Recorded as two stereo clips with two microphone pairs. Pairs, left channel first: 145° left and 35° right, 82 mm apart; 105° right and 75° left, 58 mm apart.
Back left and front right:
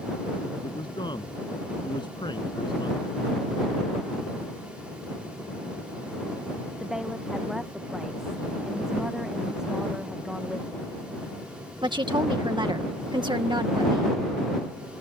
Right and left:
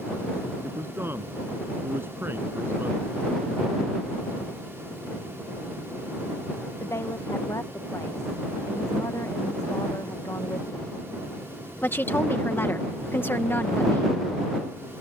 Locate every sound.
0.6 s a man speaking: 125° left
6.8 s a woman speaking: 115° right
11.8 s a woman speaking: 55° right